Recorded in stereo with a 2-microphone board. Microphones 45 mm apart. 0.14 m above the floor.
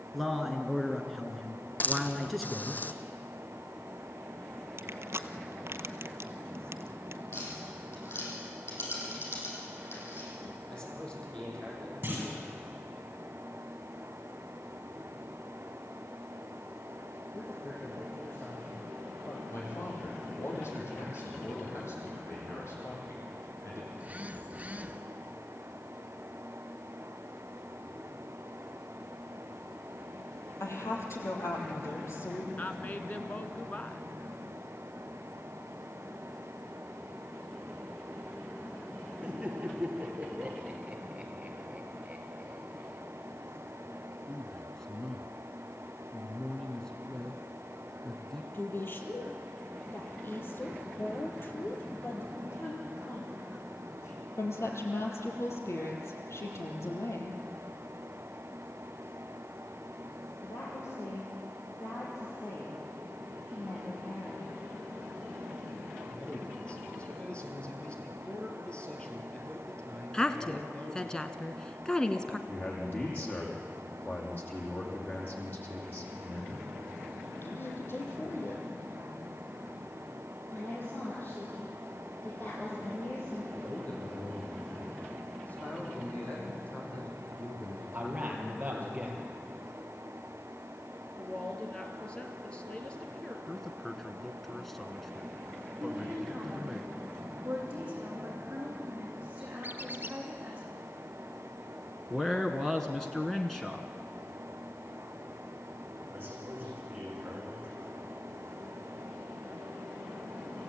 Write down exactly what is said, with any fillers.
Law and order upheld him, while I disagree. I have to go out, Mother, so you... I made them both goodbye. The morning is well. The declaration that Easter all true, but cannot come. From such masterful spirits, she turns away. Have to, said Jasper, guiding his partner. You have indeed, sir. Why, Mister York advancing to take a seat near me? I never saw much shooting. If that wasn't amusing. I ran without forgetting. The wall did not present the slightest appearance. Bertha Pritchard looked her astonishment, but repeated the demand. Word detail by Colonel Clemens to act as private escort. Where was Mister Renshaw? I suppose it would be a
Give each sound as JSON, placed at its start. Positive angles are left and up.
{"t": 0.1, "sound": "a man speaking", "side_deg": 0, "distance_m": 2.0}
{"t": 1.8, "sound": "a hiss", "side_deg": 40, "distance_m": 1.1}
{"t": 4.8, "sound": "crushing", "side_deg": -65, "distance_m": 0.8}
{"t": 7.3, "sound": "tapping", "side_deg": 60, "distance_m": 6.5}
{"t": 10.7, "sound": "a man speaking", "side_deg": 20, "distance_m": 6.5}
{"t": 12.0, "sound": "a clunk", "side_deg": -40, "distance_m": 9.5}
{"t": 17.3, "sound": "a man speaking", "side_deg": 50, "distance_m": 3.0}
{"t": 19.5, "sound": "a man speaking", "side_deg": 70, "distance_m": 6.5}
{"t": 23.9, "sound": "a phone buzzing", "side_deg": -30, "distance_m": 1.3}
{"t": 30.6, "sound": "a woman speaking", "side_deg": 75, "distance_m": 3.5}
{"t": 32.6, "sound": "a woman speaking", "side_deg": 35, "distance_m": 1.3}
{"t": 39.2, "sound": "laughter", "side_deg": -25, "distance_m": 2.5}
{"t": 44.3, "sound": "a man speaking", "side_deg": 15, "distance_m": 1.6}
{"t": 48.5, "sound": "a woman speaking", "side_deg": 50, "distance_m": 3.0}
{"t": 52.4, "sound": "a woman speaking", "side_deg": 70, "distance_m": 5.5}
{"t": 54.4, "sound": "a woman speaking", "side_deg": 70, "distance_m": 3.5}
{"t": 60.4, "sound": "a woman speaking", "side_deg": 70, "distance_m": 5.0}
{"t": 66.1, "sound": "a man speaking", "side_deg": 20, "distance_m": 3.5}
{"t": 70.1, "sound": "a woman speaking", "side_deg": 15, "distance_m": 1.3}
{"t": 72.5, "sound": "a man speaking", "side_deg": 40, "distance_m": 4.5}
{"t": 77.4, "sound": "a man speaking", "side_deg": 55, "distance_m": 4.5}
{"t": 80.5, "sound": "a woman speaking", "side_deg": 45, "distance_m": 5.0}
{"t": 83.5, "sound": "a man speaking", "side_deg": 35, "distance_m": 5.5}
{"t": 87.9, "sound": "a man speaking", "side_deg": -20, "distance_m": 3.5}
{"t": 91.2, "sound": "a woman speaking", "side_deg": 20, "distance_m": 3.0}
{"t": 93.5, "sound": "a man speaking", "side_deg": 5, "distance_m": 1.3}
{"t": 95.8, "sound": "a woman speaking", "side_deg": -25, "distance_m": 7.0}
{"t": 99.6, "sound": "a squeak", "side_deg": -45, "distance_m": 1.3}
{"t": 102.1, "sound": "a man speaking", "side_deg": 10, "distance_m": 1.2}
{"t": 106.1, "sound": "a man speaking", "side_deg": -35, "distance_m": 9.5}